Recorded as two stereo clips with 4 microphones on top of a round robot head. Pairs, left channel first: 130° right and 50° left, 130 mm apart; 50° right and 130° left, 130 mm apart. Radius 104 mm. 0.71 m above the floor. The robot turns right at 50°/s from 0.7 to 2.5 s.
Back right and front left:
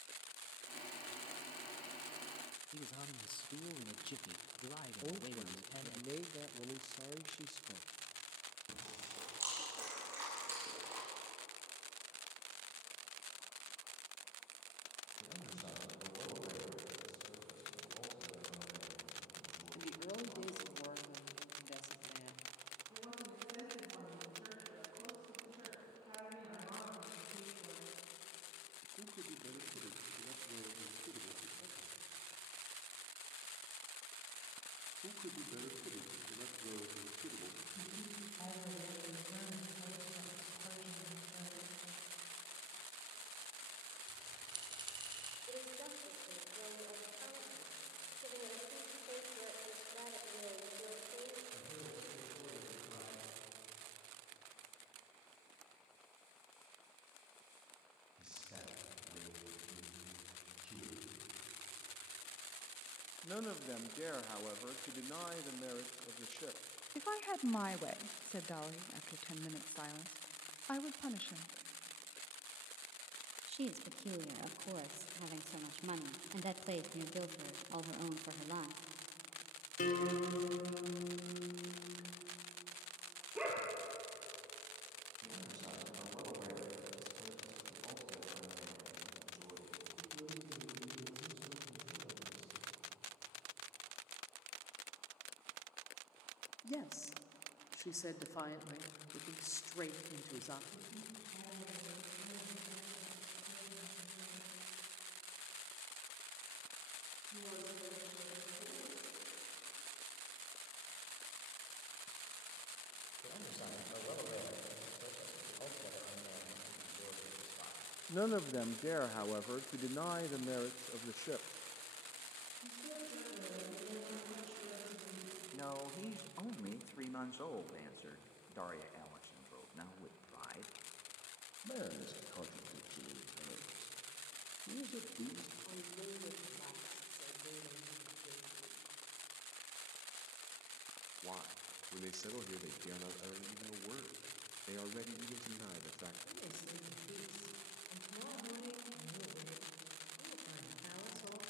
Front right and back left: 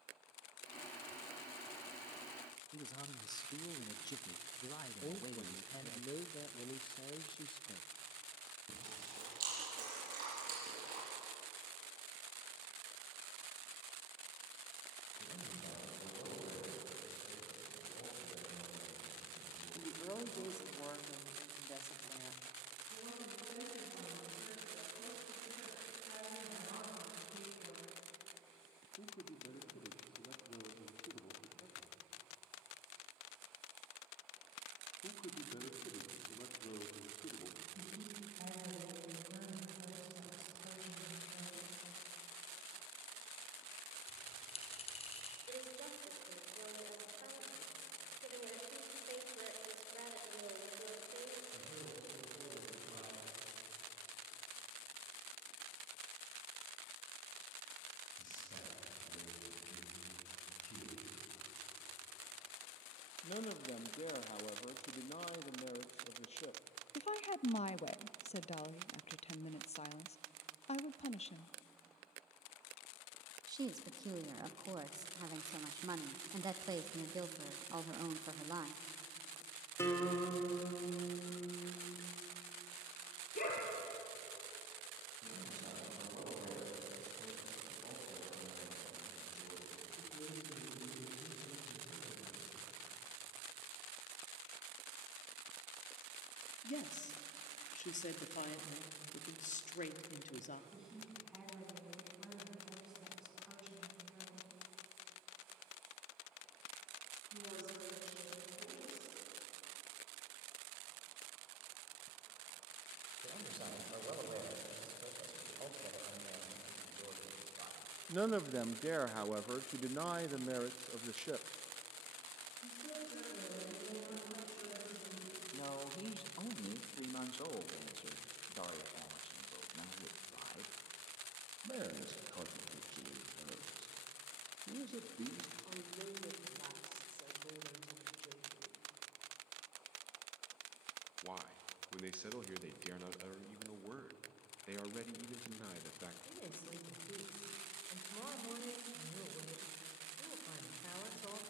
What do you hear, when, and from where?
2.7 s a man speaking: 95° right, 0.7 m
5.0 s a man speaking: 40° right, 0.6 m
8.7 s chewing: 120° left, 9.5 m
15.2 s a man speaking: 65° right, 4.5 m
19.7 s a woman speaking: 120° right, 1.9 m
22.9 s a woman speaking: 110° left, 7 m
29.0 s a man speaking: straight ahead, 2 m
35.0 s a man speaking: straight ahead, 2 m
37.8 s a woman speaking: 150° left, 4.5 m
44.1 s a bell: 5° right, 2.5 m
45.5 s a woman speaking: 105° left, 3.5 m
51.5 s a man speaking: 170° left, 8 m
58.2 s a man speaking: 35° right, 7 m
63.2 s a man speaking: 40° right, 0.9 m
67.0 s a woman speaking: 55° right, 0.6 m
73.5 s a woman speaking: 75° left, 1.1 m
79.8 s a guitar: 120° right, 3 m
83.3 s a dog barking: 30° right, 4.5 m
85.2 s a man speaking: 110° left, 7 m
90.0 s a man speaking: 5° left, 6 m
96.6 s a woman speaking: 65° right, 1.3 m
100.7 s a woman speaking: 145° right, 7.5 m
107.3 s a woman speaking: 100° left, 9.5 m
113.2 s a man speaking: straight behind, 3.5 m
118.1 s a man speaking: 150° right, 0.5 m
122.6 s a woman speaking: 10° left, 9.5 m
125.5 s a man speaking: 65° right, 1.4 m
131.6 s a man speaking: straight behind, 1.5 m
135.7 s a woman speaking: straight behind, 2.5 m
141.2 s a man speaking: 65° left, 1.2 m
146.2 s a woman speaking: 125° right, 2.5 m